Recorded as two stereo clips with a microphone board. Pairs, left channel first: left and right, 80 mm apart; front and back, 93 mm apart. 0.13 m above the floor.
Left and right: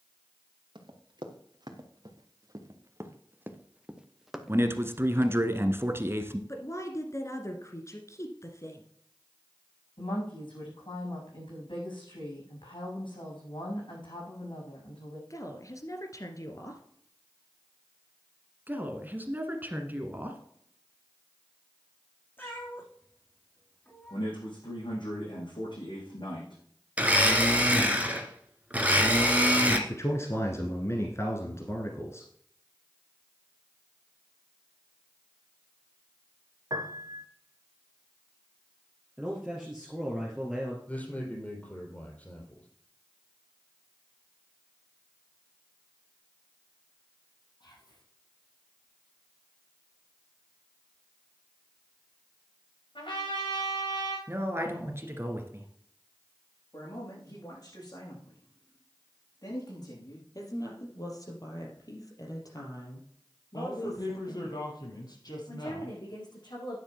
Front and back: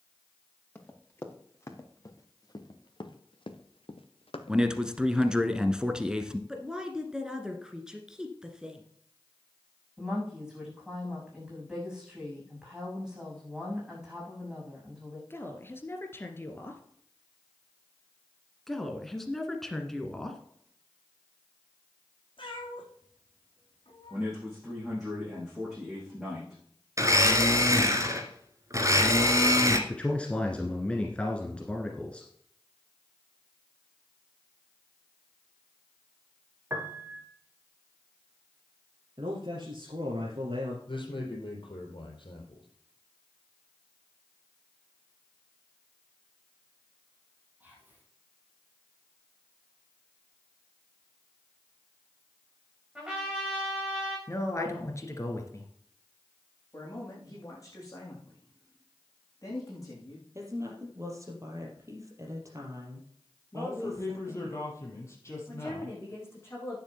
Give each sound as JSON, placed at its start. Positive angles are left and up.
{"t": 0.8, "sound": "running footsteps", "azimuth_deg": -70, "distance_m": 2.5}
{"t": 4.5, "sound": "a man speaking", "azimuth_deg": -105, "distance_m": 1.2}
{"t": 6.5, "sound": "a woman speaking", "azimuth_deg": 100, "distance_m": 1.6}
{"t": 10.0, "sound": "a woman speaking", "azimuth_deg": 100, "distance_m": 8.0}
{"t": 15.3, "sound": "a woman speaking", "azimuth_deg": 55, "distance_m": 1.8}
{"t": 18.7, "sound": "a woman speaking", "azimuth_deg": -80, "distance_m": 1.7}
{"t": 22.4, "sound": "a cat meowing", "azimuth_deg": 25, "distance_m": 3.5}
{"t": 24.1, "sound": "a man speaking", "azimuth_deg": 95, "distance_m": 6.5}
{"t": 27.0, "sound": "a blender", "azimuth_deg": -150, "distance_m": 1.9}
{"t": 29.9, "sound": "a man speaking", "azimuth_deg": 70, "distance_m": 1.6}
{"t": 36.7, "sound": "a piano", "azimuth_deg": -120, "distance_m": 1.3}
{"t": 39.2, "sound": "a man speaking", "azimuth_deg": -170, "distance_m": 2.5}
{"t": 40.9, "sound": "a man speaking", "azimuth_deg": 20, "distance_m": 4.0}
{"t": 47.6, "sound": "whispering", "azimuth_deg": 110, "distance_m": 6.0}
{"t": 53.0, "sound": "a trumpet", "azimuth_deg": 95, "distance_m": 8.0}
{"t": 54.3, "sound": "a man speaking", "azimuth_deg": -40, "distance_m": 2.5}
{"t": 56.7, "sound": "a man speaking", "azimuth_deg": 55, "distance_m": 7.0}
{"t": 60.4, "sound": "a woman speaking", "azimuth_deg": 125, "distance_m": 3.5}
{"t": 63.5, "sound": "a man speaking", "azimuth_deg": 55, "distance_m": 4.5}
{"t": 65.5, "sound": "a woman speaking", "azimuth_deg": 65, "distance_m": 6.5}